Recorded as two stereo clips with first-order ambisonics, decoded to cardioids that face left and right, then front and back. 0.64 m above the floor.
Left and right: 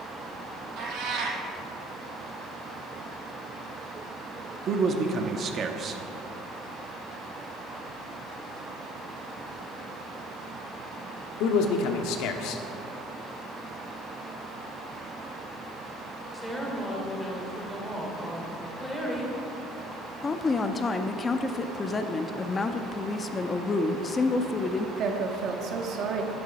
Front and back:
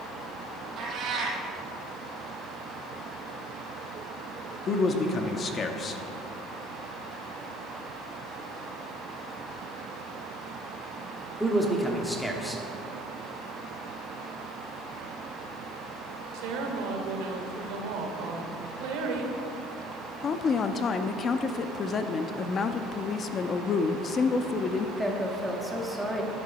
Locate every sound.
0.8 s a cat meowing: 125° right, 1.8 m
4.7 s a man speaking: 50° right, 0.9 m
11.4 s a man speaking: 90° left, 1.2 m
16.3 s a woman speaking: straight behind, 2 m
20.2 s a woman speaking: 35° left, 0.5 m
25.0 s a woman speaking: 90° right, 1.2 m